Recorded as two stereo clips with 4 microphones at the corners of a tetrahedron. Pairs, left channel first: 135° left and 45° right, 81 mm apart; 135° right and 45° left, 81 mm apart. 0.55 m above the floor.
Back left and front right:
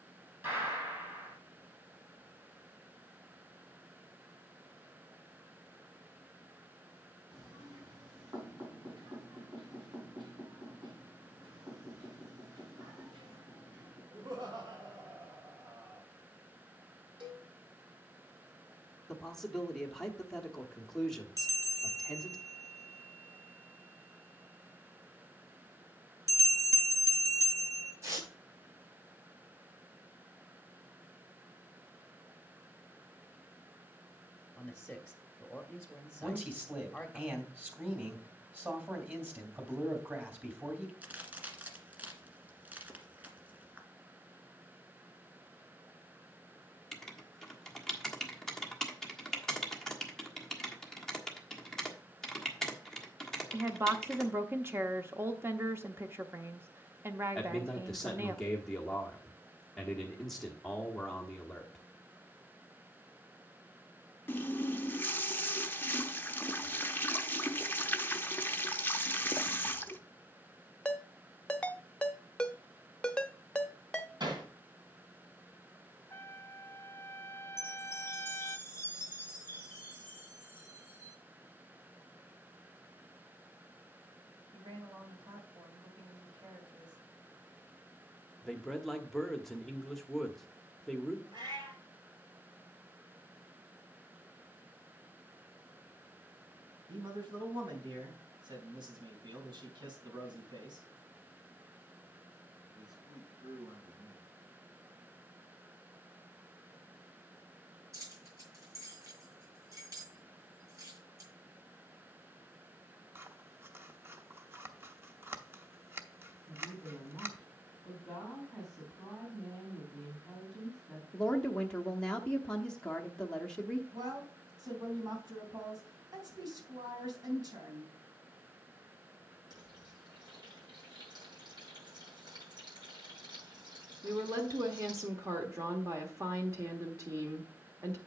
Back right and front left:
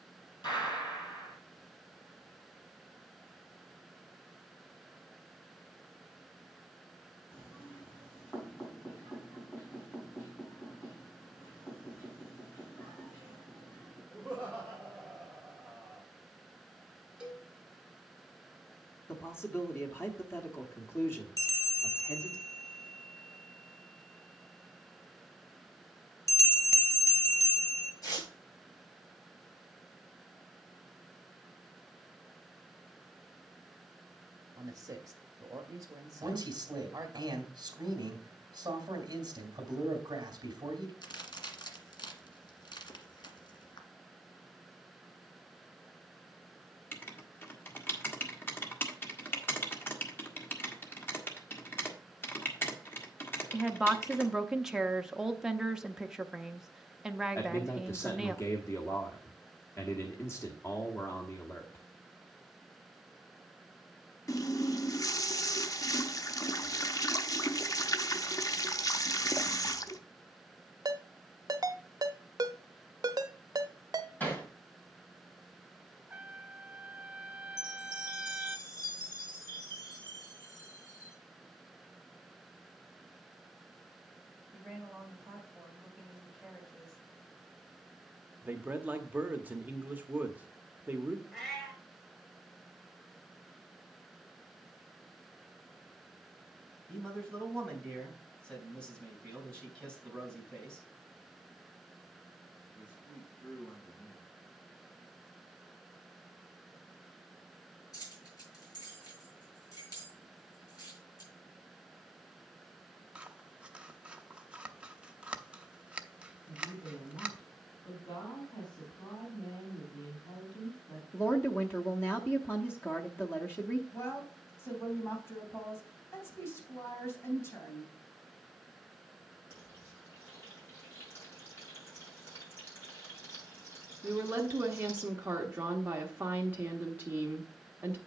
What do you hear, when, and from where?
0.4 s a gunshot: 110° right, 5 m
7.3 s knocking: 80° right, 5 m
14.1 s laughter: 45° right, 3.5 m
17.2 s a cowbell: 35° right, 3.5 m
19.1 s a man speaking: 145° right, 1.4 m
21.4 s a bell: 90° right, 1.4 m
28.0 s tearing paper: 95° right, 3.5 m
34.6 s a man speaking: 45° left, 1.0 m
36.2 s a man speaking: 20° left, 2 m
41.0 s a crack: 115° right, 1.5 m
46.9 s writing: 150° right, 1.4 m
53.5 s a woman speaking: 30° right, 0.8 m
57.4 s a man speaking: 145° right, 1.3 m
64.3 s a running tap: 165° right, 0.6 m
70.8 s a ringtone: 60° left, 0.7 m
74.2 s hammering: 65° right, 3 m
76.1 s a trumpet: 110° left, 0.7 m
77.6 s a chime: 170° right, 3 m
84.5 s a woman speaking: 50° right, 4 m
88.4 s a man speaking: 50° left, 0.9 m
91.3 s a cat meowing: 45° right, 4 m
96.9 s a man speaking: 55° right, 3.5 m
102.8 s a man speaking: 70° right, 5 m
107.9 s keys jangling: 95° right, 4.5 m
113.2 s scissors: 20° right, 0.7 m
116.5 s a woman speaking: 135° right, 3.5 m
121.1 s a woman speaking: 160° right, 0.8 m
123.9 s a woman speaking: 75° right, 3.5 m
129.5 s frying: 75° right, 7 m
134.0 s a woman speaking: 15° right, 1.1 m